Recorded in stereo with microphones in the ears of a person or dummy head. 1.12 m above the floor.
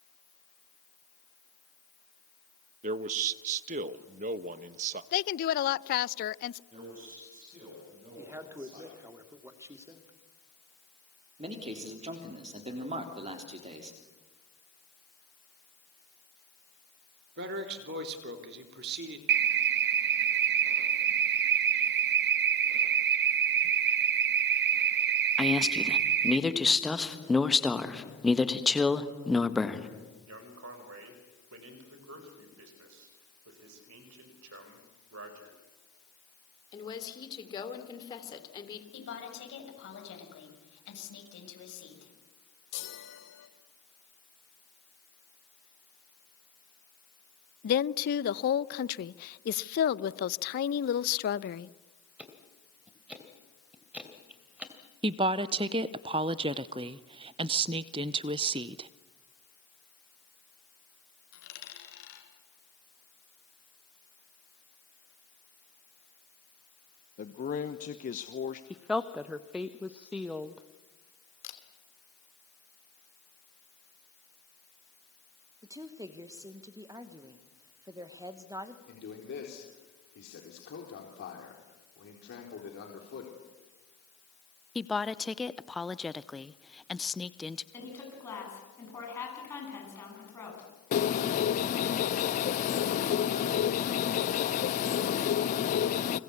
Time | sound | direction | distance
2.8 | a man speaking | 50° right (ahead or behind) | 1.1 m
5.1 | a woman speaking | 40° left (ahead or behind) | 0.6 m
6.7 | a man speaking | 30° right (ahead or behind) | 9.5 m
8.2 | a man speaking | 5° right (ahead or behind) | 2.0 m
11.4 | a man speaking | 20° right (ahead or behind) | 3 m
17.4 | a man speaking | 65° right (ahead or behind) | 3.5 m
19.3 | an alarm | 70° right (ahead or behind) | 1.2 m
25.4 | a man speaking | 5° left (ahead or behind) | 1.4 m
30.3 | a man speaking | 70° right (ahead or behind) | 4.5 m
36.7 | a woman speaking | 15° left (ahead or behind) | 2.5 m
38.9 | a woman speaking | 55° left (ahead or behind) | 8 m
42.7 | a chime | 85° left | 3.5 m
47.6 | a woman speaking | 45° left (ahead or behind) | 0.6 m
52.2 | ticking | 15° right (ahead or behind) | 2.5 m
55.0 | a woman speaking | 20° right (ahead or behind) | 0.5 m
61.3 | a dropped coin | 75° left (ahead or behind) | 4 m
67.2 | a man speaking | 50° left (ahead or behind) | 0.8 m
68.7 | a woman speaking | centre (ahead or behind) | 0.8 m
71.4 | a camera shutter | 80° left | 2.5 m
75.6 | a woman speaking | 10° right (ahead or behind) | 1.1 m
78.9 | a man speaking | 50° left (ahead or behind) | 4 m
84.8 | a woman speaking | 10° left (ahead or behind) | 0.7 m
87.7 | a woman speaking | 5° left (ahead or behind) | 9.5 m
90.9 | a bird | 30° left (ahead or behind) | 0.8 m